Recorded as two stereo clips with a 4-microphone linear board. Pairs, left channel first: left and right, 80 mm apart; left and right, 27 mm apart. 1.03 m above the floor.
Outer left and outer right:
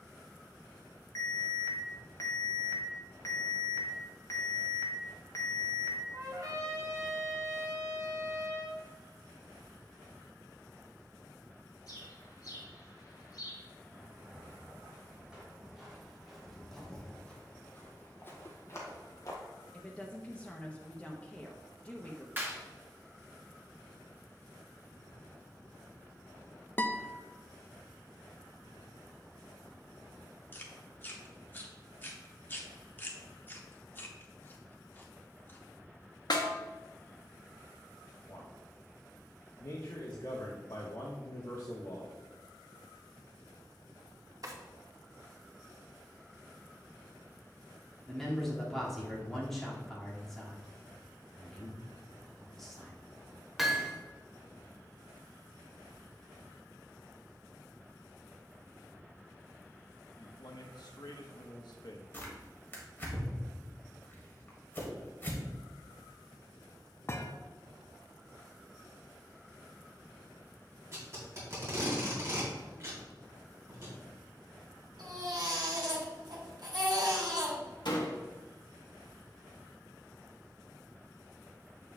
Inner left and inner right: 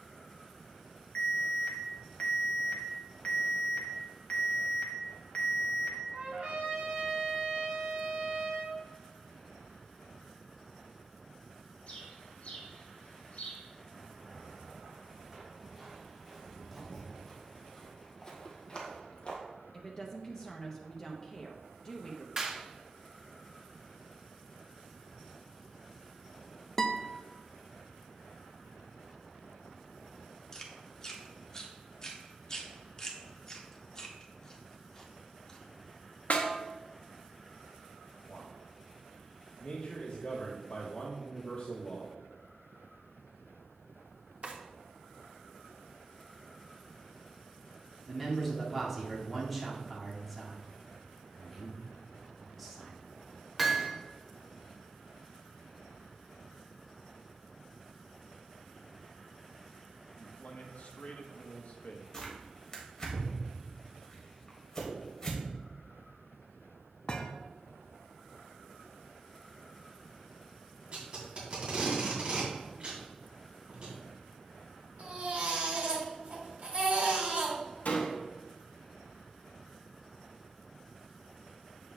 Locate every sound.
1.1 s an alarm: 45° left (ahead or behind), 1.4 m
6.1 s a trumpet: 50° right (ahead or behind), 2 m
11.9 s a bird: 60° left (ahead or behind), 2.5 m
13.9 s footsteps: 20° right (ahead or behind), 3 m; by 19.4 s 50° left (ahead or behind), 1.8 m
19.7 s a woman speaking: 20° left (ahead or behind), 0.7 m
22.4 s a clap: 30° right (ahead or behind), 1.4 m
26.8 s a guitar: 25° left (ahead or behind), 0.5 m
30.5 s chewing: 30° left (ahead or behind), 0.9 m
36.3 s a snare drum: 65° left (ahead or behind), 0.8 m
38.3 s a man speaking: 55° left (ahead or behind), 1.1 m
44.4 s a drawer: 55° right (ahead or behind), 1.1 m
48.1 s a man speaking: 5° left (ahead or behind), 2.0 m
53.6 s hammering: 5° right (ahead or behind), 1.0 m
60.2 s a man speaking: 70° left (ahead or behind), 1.0 m
62.1 s tearing paper: 30° left (ahead or behind), 1.8 m
67.1 s a thud: 35° left (ahead or behind), 0.6 m
70.9 s tape being pulled: 40° right (ahead or behind), 3 m
75.0 s a baby crying: 75° right (ahead or behind), 2.0 m
77.8 s a door slam: 85° left, 1.0 m